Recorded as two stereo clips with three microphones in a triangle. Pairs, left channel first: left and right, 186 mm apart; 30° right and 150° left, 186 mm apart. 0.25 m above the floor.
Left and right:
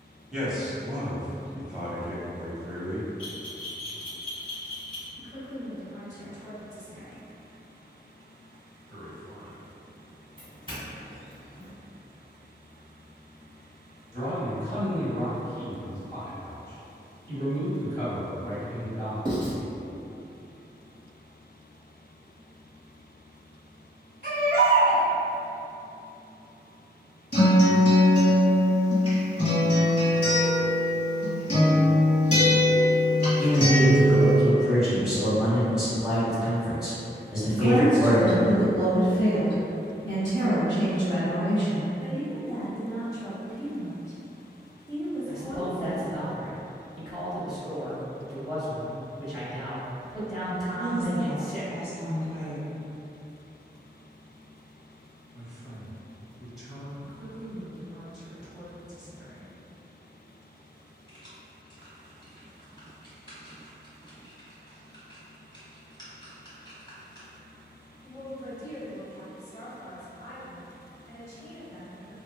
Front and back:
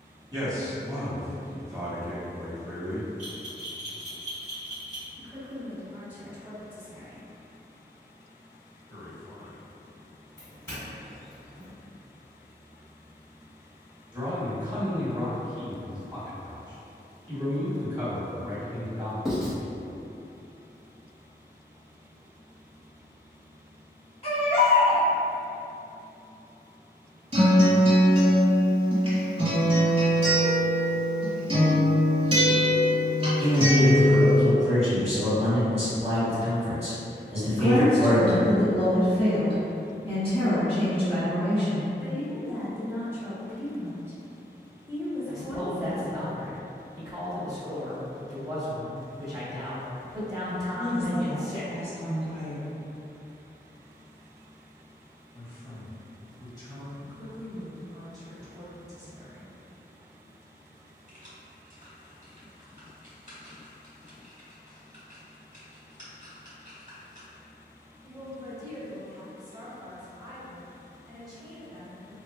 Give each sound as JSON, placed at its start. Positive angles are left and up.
{"t": 0.3, "sound": "a man speaking", "azimuth_deg": -170, "distance_m": 1.0}
{"t": 3.2, "sound": "a bell", "azimuth_deg": 170, "distance_m": 1.0}
{"t": 5.2, "sound": "a woman speaking", "azimuth_deg": -140, "distance_m": 1.6}
{"t": 8.9, "sound": "a man speaking", "azimuth_deg": 15, "distance_m": 1.6}
{"t": 10.4, "sound": "a doorbell", "azimuth_deg": -85, "distance_m": 1.9}
{"t": 14.1, "sound": "a man speaking", "azimuth_deg": 145, "distance_m": 1.5}
{"t": 19.2, "sound": "writing", "azimuth_deg": -125, "distance_m": 1.0}
{"t": 24.2, "sound": "a baby crying", "azimuth_deg": -80, "distance_m": 0.9}
{"t": 27.3, "sound": "a guitar", "azimuth_deg": 115, "distance_m": 1.8}
{"t": 33.4, "sound": "a man speaking", "azimuth_deg": -175, "distance_m": 1.4}
{"t": 37.5, "sound": "a woman speaking", "azimuth_deg": -70, "distance_m": 1.2}
{"t": 42.0, "sound": "a woman speaking", "azimuth_deg": 100, "distance_m": 0.9}
{"t": 45.3, "sound": "a man speaking", "azimuth_deg": -175, "distance_m": 1.7}
{"t": 50.7, "sound": "a woman speaking", "azimuth_deg": -60, "distance_m": 1.6}
{"t": 55.3, "sound": "a man speaking", "azimuth_deg": -10, "distance_m": 1.4}
{"t": 57.0, "sound": "a woman speaking", "azimuth_deg": -170, "distance_m": 1.3}
{"t": 61.1, "sound": "keys jangling", "azimuth_deg": 140, "distance_m": 1.2}
{"t": 68.0, "sound": "a woman speaking", "azimuth_deg": 125, "distance_m": 1.0}